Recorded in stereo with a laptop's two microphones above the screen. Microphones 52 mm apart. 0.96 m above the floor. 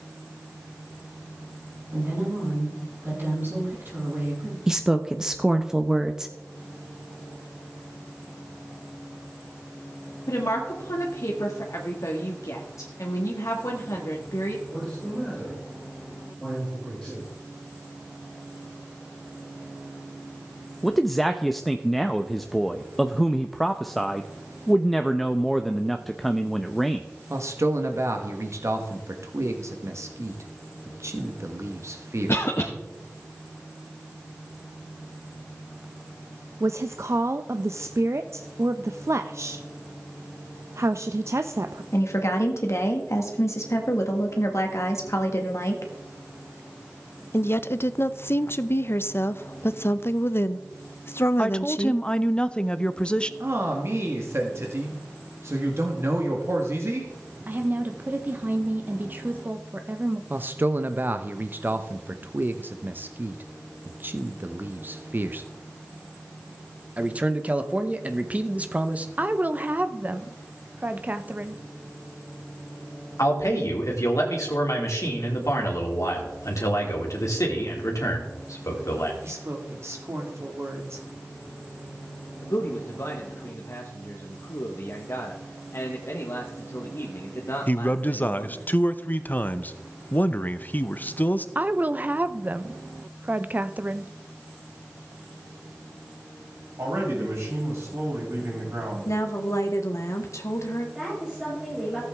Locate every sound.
1.9 s a woman speaking: 45° right (ahead or behind), 7.5 m
4.7 s a woman speaking: 10° right (ahead or behind), 0.8 m
10.3 s a woman speaking: 75° left (ahead or behind), 1.5 m
14.7 s a man speaking: centre (ahead or behind), 6 m
20.8 s a man speaking: centre (ahead or behind), 0.6 m
27.3 s a man speaking: 65° right (ahead or behind), 1.2 m
32.3 s a cough: 50° left (ahead or behind), 1.2 m
36.6 s a woman speaking: 65° right (ahead or behind), 0.5 m
41.9 s a woman speaking: 60° left (ahead or behind), 1.7 m
47.3 s a woman speaking: 45° left (ahead or behind), 0.5 m
51.4 s a woman speaking: 20° left (ahead or behind), 0.6 m
53.4 s a man speaking: 55° right (ahead or behind), 1.4 m
57.5 s a woman speaking: 40° right (ahead or behind), 0.8 m
60.3 s a man speaking: 40° right (ahead or behind), 0.7 m
67.0 s a man speaking: 30° right (ahead or behind), 0.7 m
69.2 s a woman speaking: 35° right (ahead or behind), 0.8 m
73.2 s a man speaking: 80° left, 2.5 m
79.2 s a woman speaking: 60° right (ahead or behind), 2 m
82.4 s a man speaking: 55° left (ahead or behind), 1.2 m
87.7 s a man speaking: 35° left (ahead or behind), 0.7 m
91.5 s a woman speaking: 35° right (ahead or behind), 0.6 m
96.8 s a man speaking: 65° right (ahead or behind), 5.5 m
99.0 s a woman speaking: 70° left (ahead or behind), 1.5 m
101.0 s a woman speaking: 15° right (ahead or behind), 6.5 m